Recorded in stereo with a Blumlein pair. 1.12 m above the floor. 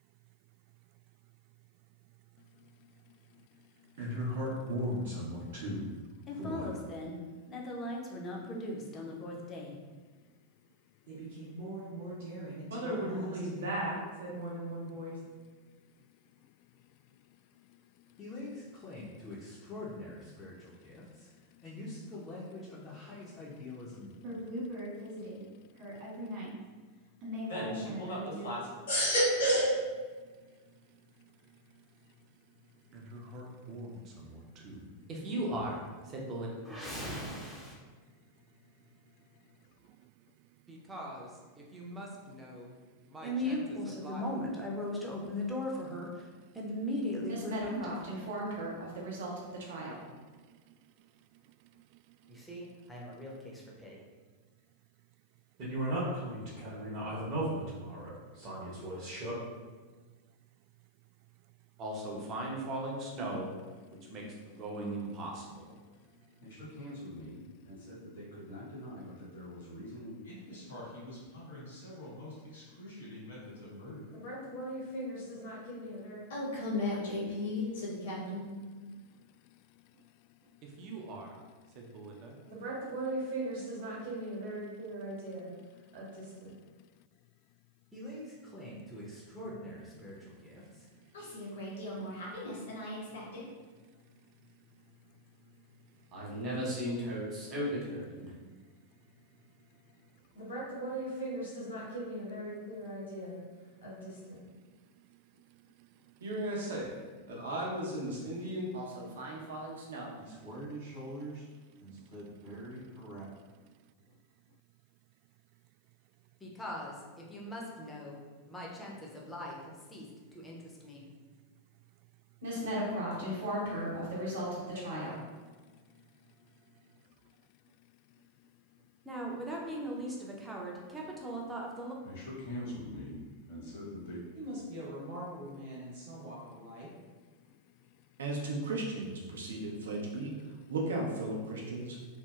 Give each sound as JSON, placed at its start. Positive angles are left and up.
{"t": 4.0, "sound": "a man speaking", "azimuth_deg": -55, "distance_m": 0.6}
{"t": 6.3, "sound": "a woman speaking", "azimuth_deg": 25, "distance_m": 0.6}
{"t": 11.1, "sound": "a woman speaking", "azimuth_deg": -50, "distance_m": 0.8}
{"t": 12.7, "sound": "a woman speaking", "azimuth_deg": -65, "distance_m": 0.8}
{"t": 18.2, "sound": "a man speaking", "azimuth_deg": 25, "distance_m": 0.5}
{"t": 24.2, "sound": "a woman speaking", "azimuth_deg": -45, "distance_m": 1.3}
{"t": 27.5, "sound": "a man speaking", "azimuth_deg": 65, "distance_m": 1.0}
{"t": 28.9, "sound": "a baby crying", "azimuth_deg": 65, "distance_m": 1.2}
{"t": 32.9, "sound": "a man speaking", "azimuth_deg": -35, "distance_m": 0.6}
{"t": 35.1, "sound": "a man speaking", "azimuth_deg": -30, "distance_m": 0.6}
{"t": 36.6, "sound": "a whoosh", "azimuth_deg": -5, "distance_m": 0.6}
{"t": 40.7, "sound": "a woman speaking", "azimuth_deg": -10, "distance_m": 0.5}
{"t": 43.2, "sound": "a woman speaking", "azimuth_deg": -5, "distance_m": 0.6}
{"t": 47.3, "sound": "a woman speaking", "azimuth_deg": -60, "distance_m": 0.6}
{"t": 52.3, "sound": "a man speaking", "azimuth_deg": 0, "distance_m": 0.6}
{"t": 55.6, "sound": "a man speaking", "azimuth_deg": -40, "distance_m": 0.8}
{"t": 61.8, "sound": "a man speaking", "azimuth_deg": -35, "distance_m": 0.6}
{"t": 66.4, "sound": "a man speaking", "azimuth_deg": 65, "distance_m": 1.4}
{"t": 70.2, "sound": "a man speaking", "azimuth_deg": 65, "distance_m": 1.4}
{"t": 74.1, "sound": "a woman speaking", "azimuth_deg": 45, "distance_m": 0.8}
{"t": 76.3, "sound": "a woman speaking", "azimuth_deg": 55, "distance_m": 0.9}
{"t": 80.6, "sound": "a man speaking", "azimuth_deg": -40, "distance_m": 0.5}
{"t": 82.5, "sound": "a woman speaking", "azimuth_deg": -50, "distance_m": 1.1}
{"t": 87.9, "sound": "a man speaking", "azimuth_deg": -5, "distance_m": 0.6}
{"t": 91.1, "sound": "a woman speaking", "azimuth_deg": 60, "distance_m": 1.0}
{"t": 96.1, "sound": "a man speaking", "azimuth_deg": -35, "distance_m": 1.0}
{"t": 100.3, "sound": "a woman speaking", "azimuth_deg": 70, "distance_m": 1.4}
{"t": 106.2, "sound": "a man speaking", "azimuth_deg": -60, "distance_m": 0.8}
{"t": 108.7, "sound": "a man speaking", "azimuth_deg": -65, "distance_m": 0.7}
{"t": 110.2, "sound": "a man speaking", "azimuth_deg": -60, "distance_m": 1.1}
{"t": 116.4, "sound": "a woman speaking", "azimuth_deg": 10, "distance_m": 0.6}
{"t": 122.4, "sound": "a woman speaking", "azimuth_deg": -60, "distance_m": 1.0}
{"t": 129.1, "sound": "a woman speaking", "azimuth_deg": -10, "distance_m": 0.5}
{"t": 132.0, "sound": "a man speaking", "azimuth_deg": 55, "distance_m": 1.0}
{"t": 134.3, "sound": "a woman speaking", "azimuth_deg": -55, "distance_m": 1.2}
{"t": 138.2, "sound": "a man speaking", "azimuth_deg": -65, "distance_m": 0.5}